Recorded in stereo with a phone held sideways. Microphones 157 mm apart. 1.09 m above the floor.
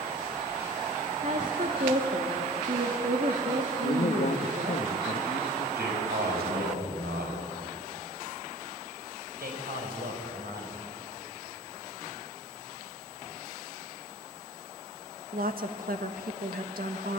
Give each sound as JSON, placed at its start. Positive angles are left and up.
{"t": 1.2, "sound": "a woman speaking", "side_deg": -55, "distance_m": 1.9}
{"t": 3.8, "sound": "a man speaking", "side_deg": 65, "distance_m": 1.2}
{"t": 5.8, "sound": "a man speaking", "side_deg": -80, "distance_m": 5.5}
{"t": 9.4, "sound": "a man speaking", "side_deg": -75, "distance_m": 5.0}
{"t": 15.3, "sound": "a woman speaking", "side_deg": -65, "distance_m": 1.4}